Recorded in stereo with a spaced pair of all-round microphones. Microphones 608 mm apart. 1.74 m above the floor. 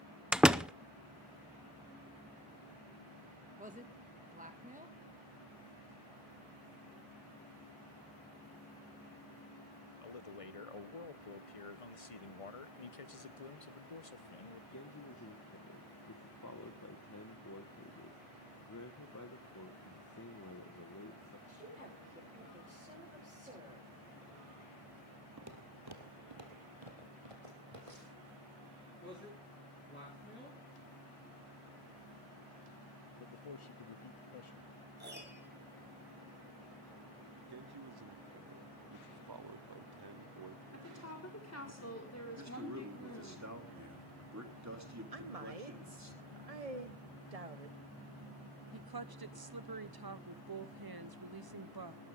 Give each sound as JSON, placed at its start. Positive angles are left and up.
{"t": 0.3, "sound": "a door slam", "side_deg": 0, "distance_m": 0.6}
{"t": 3.6, "sound": "a man speaking", "side_deg": -10, "distance_m": 1.8}
{"t": 10.0, "sound": "a man speaking", "side_deg": 60, "distance_m": 1.0}
{"t": 14.7, "sound": "a man speaking", "side_deg": 30, "distance_m": 1.3}
{"t": 21.5, "sound": "a woman speaking", "side_deg": -10, "distance_m": 8.0}
{"t": 25.4, "sound": "footsteps", "side_deg": -25, "distance_m": 2.0}
{"t": 29.0, "sound": "a man speaking", "side_deg": 20, "distance_m": 5.0}
{"t": 33.2, "sound": "a man speaking", "side_deg": 55, "distance_m": 0.6}
{"t": 35.0, "sound": "a piano", "side_deg": -15, "distance_m": 3.0}
{"t": 37.5, "sound": "a man speaking", "side_deg": -40, "distance_m": 0.7}
{"t": 40.7, "sound": "a woman speaking", "side_deg": 25, "distance_m": 4.0}
{"t": 42.4, "sound": "a man speaking", "side_deg": -25, "distance_m": 3.0}
{"t": 45.1, "sound": "a woman speaking", "side_deg": -70, "distance_m": 1.4}
{"t": 48.7, "sound": "a woman speaking", "side_deg": -35, "distance_m": 0.9}